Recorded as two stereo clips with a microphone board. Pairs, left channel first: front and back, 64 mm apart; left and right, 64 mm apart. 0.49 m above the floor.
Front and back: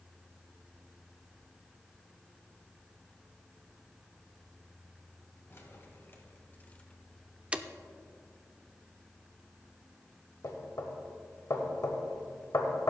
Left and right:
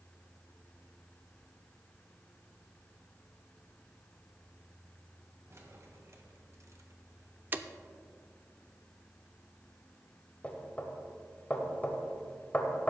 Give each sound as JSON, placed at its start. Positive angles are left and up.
{"t": 5.5, "sound": "keys jangling", "azimuth_deg": -50, "distance_m": 1.9}
{"t": 10.4, "sound": "knocking", "azimuth_deg": 25, "distance_m": 1.5}